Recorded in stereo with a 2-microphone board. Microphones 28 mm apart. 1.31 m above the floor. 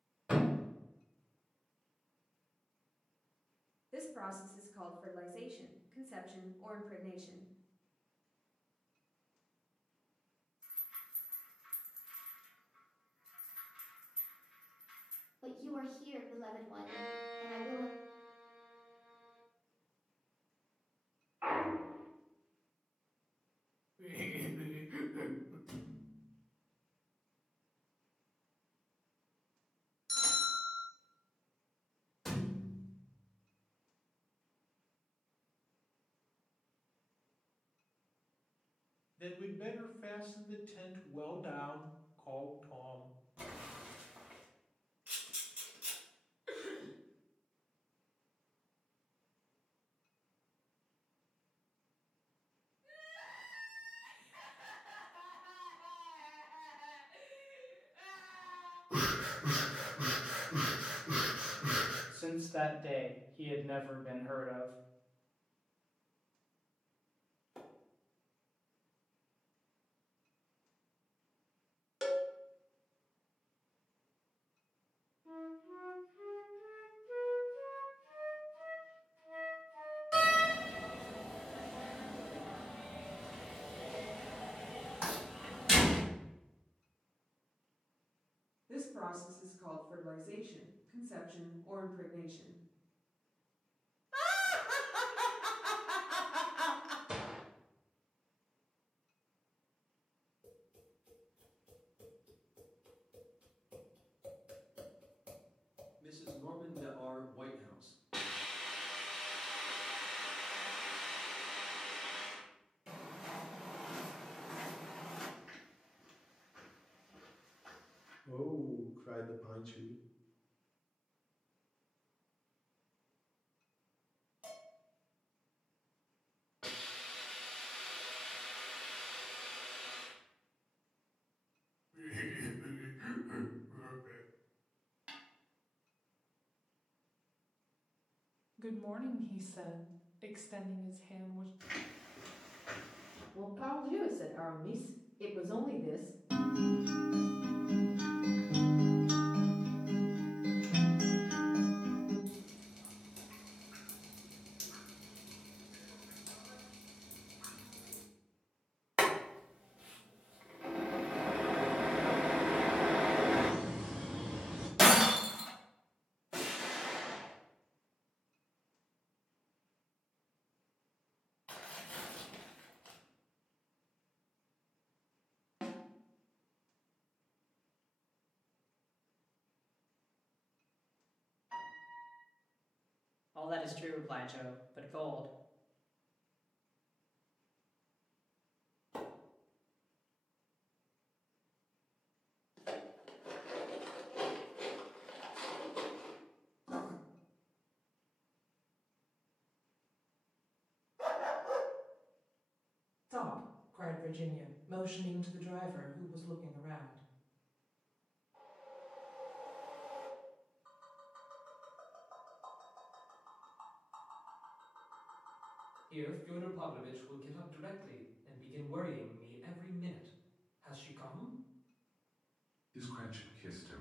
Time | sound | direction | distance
0.3 | a thud | 30° right (ahead or behind) | 1.3 m
3.9 | a woman speaking | 25° right (ahead or behind) | 0.6 m
10.6 | a rattle | 30° right (ahead or behind) | 0.8 m
15.4 | a woman speaking | 10° right (ahead or behind) | 0.8 m
16.9 | a violin | 60° right (ahead or behind) | 1.1 m
21.4 | a clunk | 75° right (ahead or behind) | 0.8 m
24.0 | laughter | 55° right (ahead or behind) | 0.5 m
25.7 | a thud | centre (ahead or behind) | 1.0 m
30.1 | a bell | 10° left (ahead or behind) | 0.9 m
32.2 | a thud | 10° left (ahead or behind) | 0.7 m
39.2 | a man speaking | 60° left (ahead or behind) | 0.6 m
43.4 | an explosion | 65° right (ahead or behind) | 1.0 m
45.1 | a camera shutter | 65° right (ahead or behind) | 1.4 m
46.5 | a cough | 25° right (ahead or behind) | 0.9 m
52.8 | crying | 55° right (ahead or behind) | 1.6 m
58.9 | breathing | 75° right (ahead or behind) | 1.3 m
62.1 | a man speaking | 60° right (ahead or behind) | 0.9 m
67.5 | a splash | 10° right (ahead or behind) | 0.9 m
72.0 | a cowbell | 15° right (ahead or behind) | 0.5 m
75.2 | a flute | 70° right (ahead or behind) | 1.3 m
80.1 | a door slam | 5° right (ahead or behind) | 1.0 m
85.0 | writing | 50° right (ahead or behind) | 1.7 m
88.7 | a woman speaking | 75° right (ahead or behind) | 0.8 m
94.1 | laughter | 15° left (ahead or behind) | 0.6 m
97.1 | a gunshot | 40° right (ahead or behind) | 0.7 m
100.4 | tapping | 45° right (ahead or behind) | 0.8 m
106.0 | a man speaking | 30° right (ahead or behind) | 0.9 m
108.1 | a hiss | 5° right (ahead or behind) | 0.9 m
112.9 | footsteps | 20° right (ahead or behind) | 1.5 m
115.4 | footsteps | 25° right (ahead or behind) | 1.5 m
118.2 | a man speaking | 20° left (ahead or behind) | 0.6 m
124.4 | dishes clattering | 70° right (ahead or behind) | 1.5 m
126.6 | a hiss | 20° left (ahead or behind) | 1.0 m
131.9 | laughter | 65° right (ahead or behind) | 1.4 m
135.1 | a snare drum | 50° right (ahead or behind) | 0.6 m
138.6 | a woman speaking | 25° right (ahead or behind) | 0.5 m
141.6 | footsteps | 5° left (ahead or behind) | 1.4 m
143.3 | a woman speaking | 60° right (ahead or behind) | 0.7 m
146.3 | a guitar | 50° right (ahead or behind) | 0.5 m
152.3 | dripping | 20° right (ahead or behind) | 0.6 m
159.0 | boiling | 50° right (ahead or behind) | 0.5 m
163.3 | laughter | 65° right (ahead or behind) | 1.1 m
164.8 | breaking glass | 5° right (ahead or behind) | 0.8 m
166.3 | an explosion | 10° right (ahead or behind) | 0.8 m
171.5 | tearing paper | 60° left (ahead or behind) | 0.8 m
175.6 | a snare drum | 30° right (ahead or behind) | 0.5 m
181.5 | a piano | 55° right (ahead or behind) | 1.3 m
183.3 | a man speaking | 5° right (ahead or behind) | 0.6 m
188.9 | a splash | 35° right (ahead or behind) | 0.9 m
192.6 | dishes clattering | 30° left (ahead or behind) | 0.5 m
196.7 | writing | 10° right (ahead or behind) | 0.8 m
201.0 | a dog barking | 10° right (ahead or behind) | 0.7 m
203.1 | a woman speaking | 75° right (ahead or behind) | 1.1 m
208.3 | a whoosh | 50° right (ahead or behind) | 1.6 m
210.7 | tapping | 45° right (ahead or behind) | 1.4 m
215.9 | a man speaking | 70° right (ahead or behind) | 1.3 m
222.7 | a man speaking | 30° right (ahead or behind) | 0.8 m